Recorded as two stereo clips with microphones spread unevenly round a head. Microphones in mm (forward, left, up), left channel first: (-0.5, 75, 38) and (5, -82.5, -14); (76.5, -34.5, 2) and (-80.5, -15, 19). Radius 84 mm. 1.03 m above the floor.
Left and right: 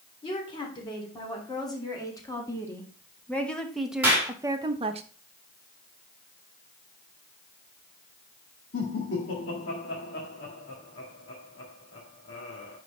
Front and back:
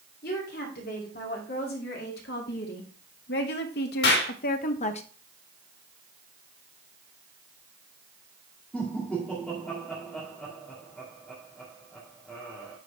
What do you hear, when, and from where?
0.2 s a woman speaking: 30° left, 3.5 m; by 5.0 s 55° right, 0.9 m
4.0 s a clap: 10° right, 3 m
8.7 s laughter: 80° left, 2 m